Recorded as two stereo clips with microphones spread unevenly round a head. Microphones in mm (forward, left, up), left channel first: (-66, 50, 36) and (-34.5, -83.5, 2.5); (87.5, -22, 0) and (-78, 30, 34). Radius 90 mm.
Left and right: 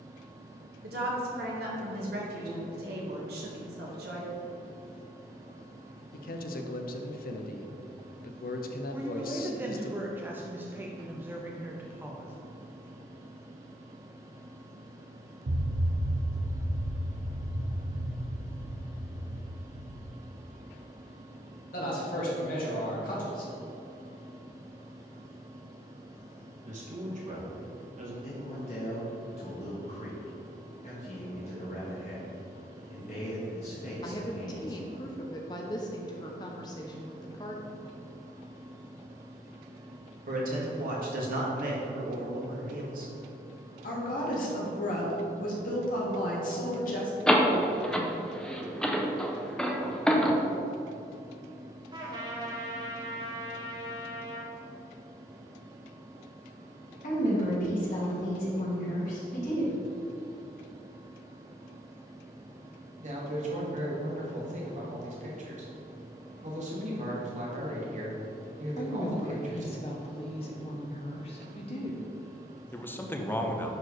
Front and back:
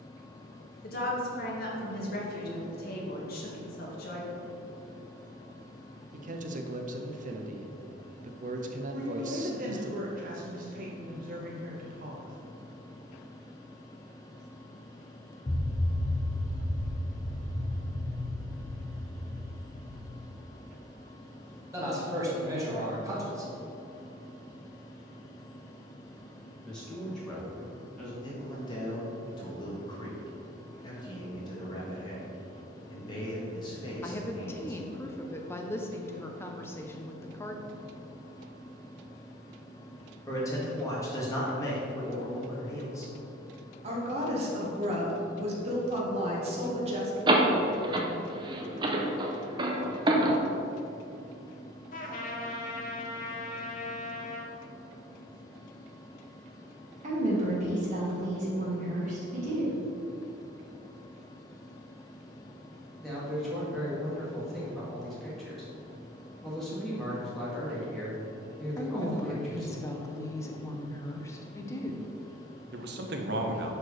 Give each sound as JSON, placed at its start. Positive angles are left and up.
{"t": 0.8, "sound": "a woman speaking", "azimuth_deg": -55, "distance_m": 1.8}
{"t": 6.1, "sound": "a man speaking", "azimuth_deg": 115, "distance_m": 0.8}
{"t": 8.9, "sound": "a woman speaking", "azimuth_deg": -155, "distance_m": 0.7}
{"t": 15.5, "sound": "an explosion", "azimuth_deg": -85, "distance_m": 0.6}
{"t": 21.7, "sound": "a man speaking", "azimuth_deg": 95, "distance_m": 1.9}
{"t": 26.6, "sound": "a man speaking", "azimuth_deg": -105, "distance_m": 2.5}
{"t": 28.2, "sound": "a man speaking", "azimuth_deg": 50, "distance_m": 1.3}
{"t": 34.0, "sound": "a woman speaking", "azimuth_deg": 65, "distance_m": 0.6}
{"t": 40.3, "sound": "a man speaking", "azimuth_deg": -95, "distance_m": 1.9}
{"t": 43.8, "sound": "a woman speaking", "azimuth_deg": 110, "distance_m": 1.5}
{"t": 47.3, "sound": "a door slam", "azimuth_deg": 160, "distance_m": 0.6}
{"t": 51.9, "sound": "a trumpet", "azimuth_deg": -10, "distance_m": 0.9}
{"t": 57.0, "sound": "a woman speaking", "azimuth_deg": 115, "distance_m": 2.5}
{"t": 63.0, "sound": "a man speaking", "azimuth_deg": -110, "distance_m": 2.0}
{"t": 68.8, "sound": "a woman speaking", "azimuth_deg": 60, "distance_m": 0.8}
{"t": 72.7, "sound": "a man speaking", "azimuth_deg": 170, "distance_m": 0.8}